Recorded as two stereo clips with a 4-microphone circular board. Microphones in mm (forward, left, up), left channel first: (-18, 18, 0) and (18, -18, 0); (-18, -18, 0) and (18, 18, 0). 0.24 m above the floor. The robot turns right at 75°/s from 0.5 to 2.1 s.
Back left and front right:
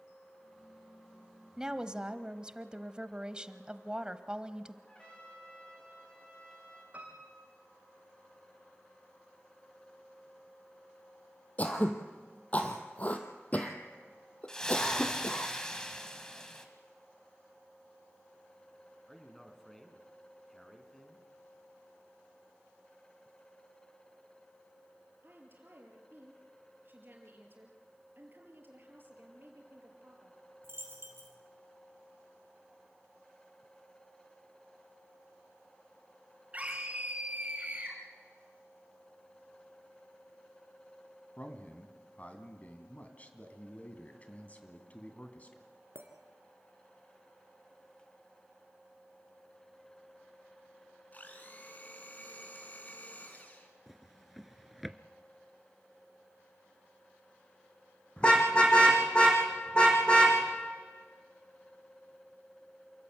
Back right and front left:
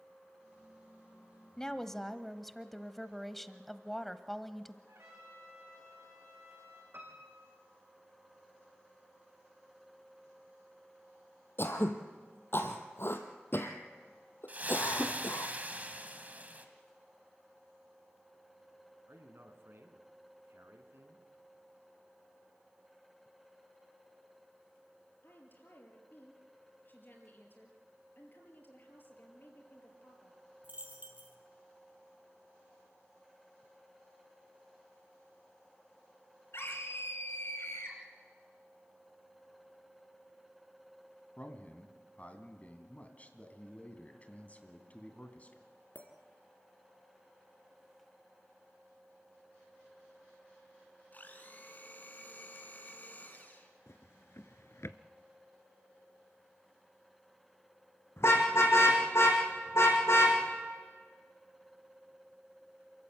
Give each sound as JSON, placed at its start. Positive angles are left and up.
{"t": 1.6, "sound": "a woman speaking", "azimuth_deg": -95, "distance_m": 0.9}
{"t": 4.9, "sound": "a trumpet", "azimuth_deg": 65, "distance_m": 5.5}
{"t": 6.9, "sound": "a piano", "azimuth_deg": 10, "distance_m": 5.0}
{"t": 11.6, "sound": "throat clearing", "azimuth_deg": -170, "distance_m": 2.0}
{"t": 14.5, "sound": "a splash", "azimuth_deg": 65, "distance_m": 2.0}
{"t": 19.1, "sound": "a man speaking", "azimuth_deg": 50, "distance_m": 3.0}
{"t": 25.2, "sound": "a woman speaking", "azimuth_deg": -90, "distance_m": 4.5}
{"t": 30.6, "sound": "a dropped coin", "azimuth_deg": -10, "distance_m": 3.0}
{"t": 36.5, "sound": "a scream", "azimuth_deg": -105, "distance_m": 4.5}
{"t": 41.4, "sound": "a man speaking", "azimuth_deg": 180, "distance_m": 2.5}
{"t": 46.0, "sound": "a clink", "azimuth_deg": -80, "distance_m": 2.5}
{"t": 51.1, "sound": "a blender", "azimuth_deg": 180, "distance_m": 2.5}
{"t": 53.9, "sound": "a drawer", "azimuth_deg": -135, "distance_m": 0.8}
{"t": 58.2, "sound": "a car horn", "azimuth_deg": -160, "distance_m": 5.0}